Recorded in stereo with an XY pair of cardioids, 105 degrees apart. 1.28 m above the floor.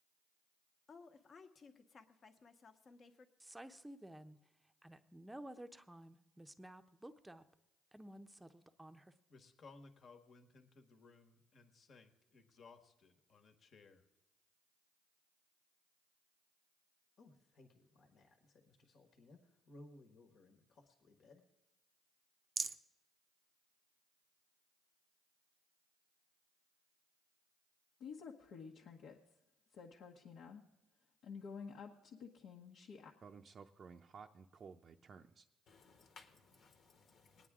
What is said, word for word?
Oh, if I too could sacrifice myself someday for... Precisely then, and at no other time, Miss Mapp looked up, and one settled on her. Raskolnikov went into the room and sank, exhausted, on a chair. Oh, thank you, my man, said Mister Saltina, rolling over in the costly bed. These are pretty trinkets, said Troutina, and going up to the king, she asked. Felt himself growing hot and cold by turns.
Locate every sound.
0.9 s a woman speaking: 45° left, 1.2 m
3.4 s a woman speaking: 5° right, 0.8 m
9.3 s a man speaking: 50° left, 1.4 m
17.2 s a man speaking: 60° left, 1.4 m
22.6 s a rattle: 35° right, 0.6 m
28.0 s a woman speaking: 70° left, 1.2 m
33.2 s a man speaking: 40° right, 0.6 m
35.7 s ticking: 60° left, 1.4 m